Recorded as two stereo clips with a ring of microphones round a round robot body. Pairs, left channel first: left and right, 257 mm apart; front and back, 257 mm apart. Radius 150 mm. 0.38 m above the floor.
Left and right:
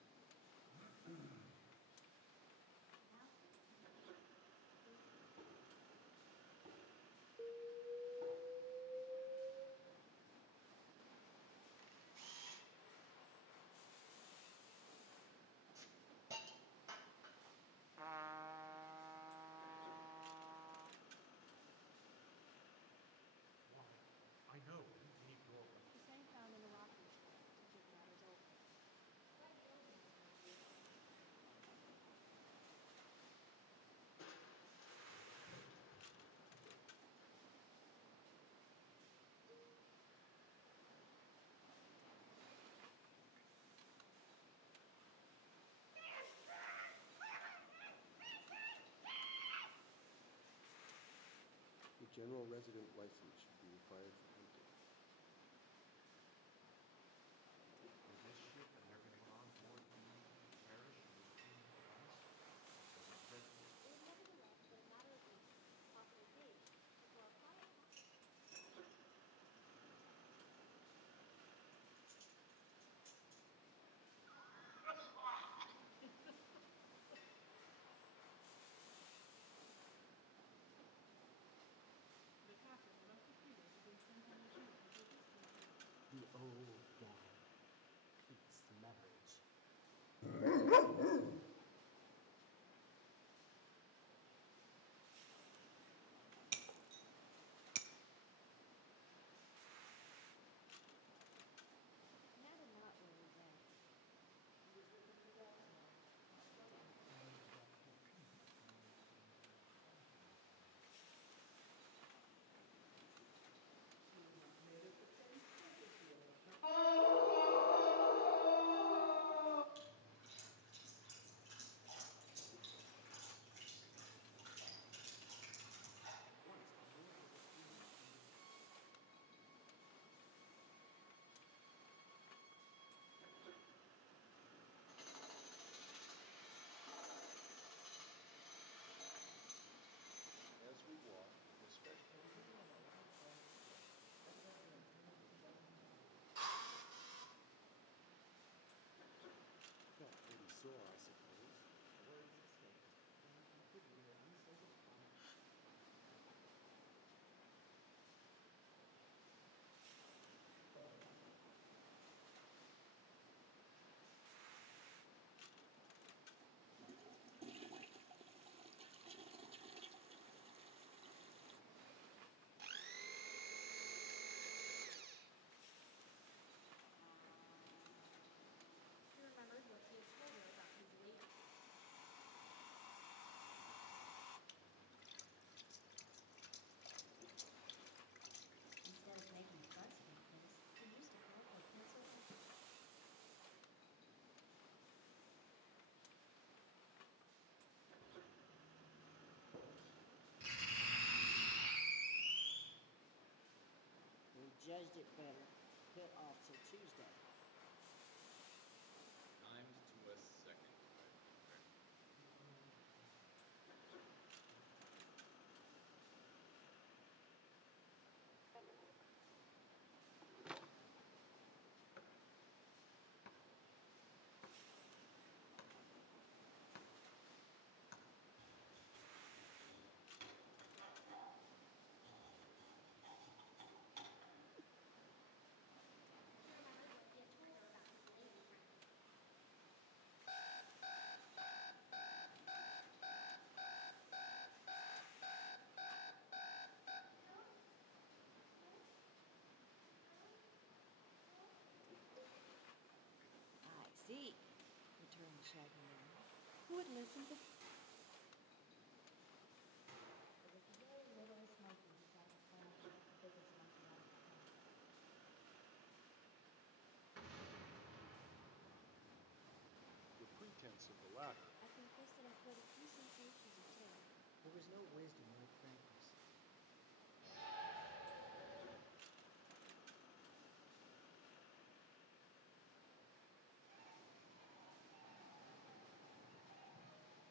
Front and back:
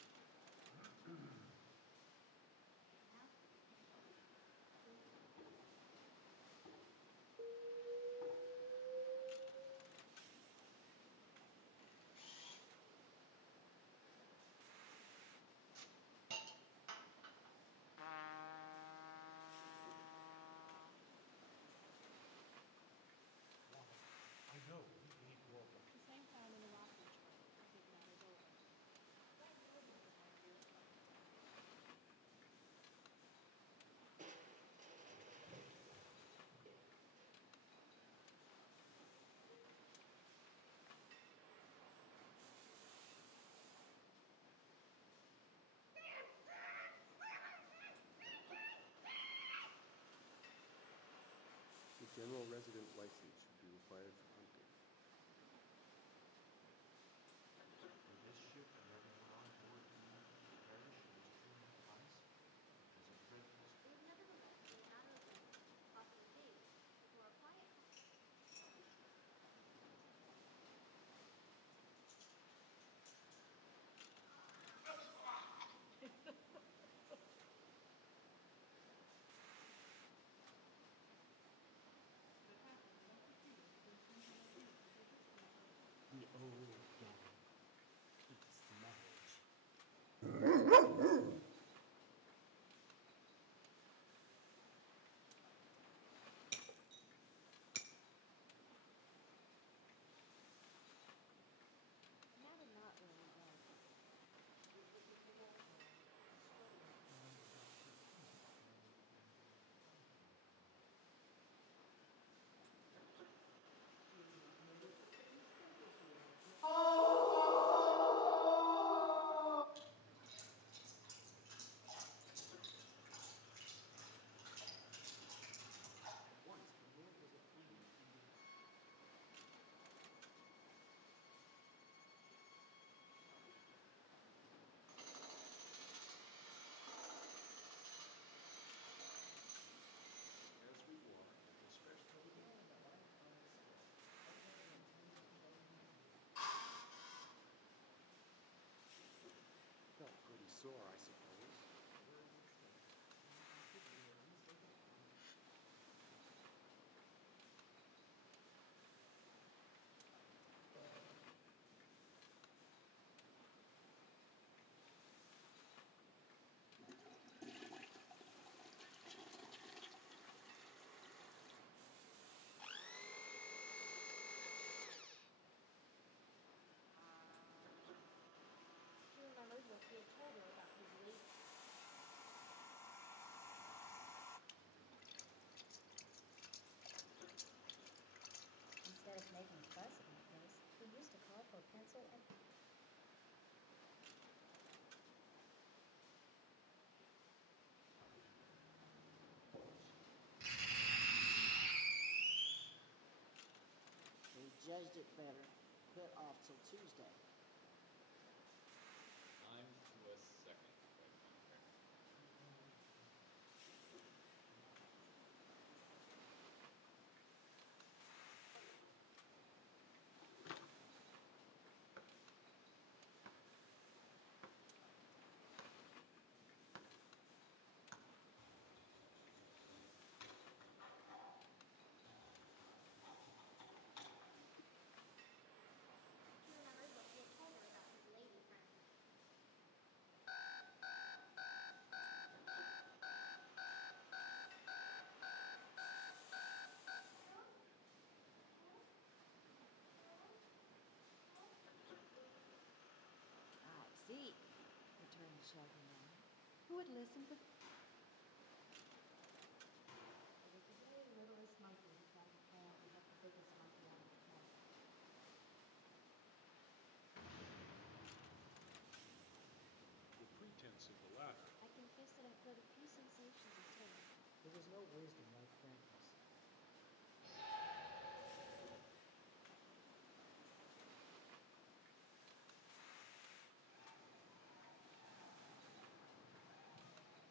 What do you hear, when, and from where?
0.7 s throat clearing: 155° right, 2.5 m
3.0 s a woman speaking: 135° right, 5 m
5.4 s dishes clattering: 40° right, 9 m
7.4 s an alarm: 175° right, 1.9 m
11.8 s a camera shutter: 70° right, 1.8 m
15.8 s a hiss: 170° right, 1.8 m
18.0 s a trumpet: 10° right, 0.5 m
23.7 s a man speaking: 65° right, 1.9 m
25.9 s a woman speaking: 145° right, 0.8 m
29.4 s a woman speaking: 150° right, 9.5 m
34.2 s crushing: 120° left, 1.0 m
39.5 s a cowbell: 35° right, 6 m
46.0 s a scream: 125° right, 2.5 m
52.0 s a man speaking: 55° left, 0.8 m
58.1 s a man speaking: straight behind, 3.5 m
63.8 s a woman speaking: 150° left, 1.4 m
67.9 s cutlery clinking: 50° right, 6.5 m
74.3 s a cough: 55° right, 3.5 m
75.9 s a giggle: 95° left, 1.3 m
82.4 s a woman speaking: 50° right, 4 m
86.1 s a man speaking: 150° right, 1.1 m
90.2 s a dog barking: 135° left, 0.5 m
96.5 s breaking glass: 125° right, 0.7 m
102.3 s a woman speaking: 50° left, 0.9 m
104.6 s a woman speaking: 175° right, 2 m
107.1 s a man speaking: 170° right, 3 m
114.0 s a woman speaking: 80° right, 8 m
116.6 s a scream: 65° left, 1.0 m
119.8 s a splash: 145° right, 7 m
126.2 s a man speaking: 145° left, 4.5 m
128.3 s a violin: 35° right, 8 m
134.9 s hammering: straight behind, 3.5 m
140.6 s a man speaking: 20° right, 2.0 m
142.1 s a man speaking: 175° right, 7.5 m
146.3 s a drill: 45° right, 6.5 m
150.0 s a man speaking: 95° left, 1.0 m
152.0 s a man speaking: 35° right, 1.8 m
155.2 s a gasp: 55° left, 1.2 m
160.7 s a pop: 95° right, 9 m
166.8 s a toilet flushing: 85° right, 0.8 m
172.6 s a blender: 80° right, 0.8 m
176.9 s a trumpet: 165° left, 1.6 m
179.1 s a woman speaking: 110° left, 1.4 m
181.3 s a hair dryer: 80° left, 1.0 m
184.5 s a splash: 50° left, 1.2 m
188.8 s a woman speaking: 80° left, 1.6 m
192.3 s a snare drum: straight behind, 1.3 m
198.0 s writing: 160° right, 7 m
204.3 s a man speaking: 125° left, 1.0 m
209.4 s a man speaking: 125° right, 1.7 m
212.2 s a man speaking: 90° right, 3 m
218.6 s a drawer: 5° right, 0.8 m
222.0 s chopping: 145° left, 1.8 m
228.4 s chopping: 35° right, 8 m
234.5 s a cat meowing: 25° right, 0.6 m
236.4 s a woman speaking: 140° left, 5 m
240.3 s an alarm clock: 30° left, 1.3 m
247.1 s a child speaking: 155° right, 3 m
252.2 s a cowbell: 15° right, 2 m
253.6 s a woman speaking: 50° right, 0.9 m
257.6 s a gunshot: 40° right, 5 m
260.4 s a woman speaking: 155° left, 3 m
267.2 s an explosion: 60° right, 6 m
270.2 s a man speaking: 15° right, 1.1 m
271.6 s a woman speaking: 45° left, 1.0 m
274.4 s a man speaking: 75° right, 1.1 m
277.2 s a shout: 135° right, 8.5 m
283.6 s a bird: 40° right, 9.5 m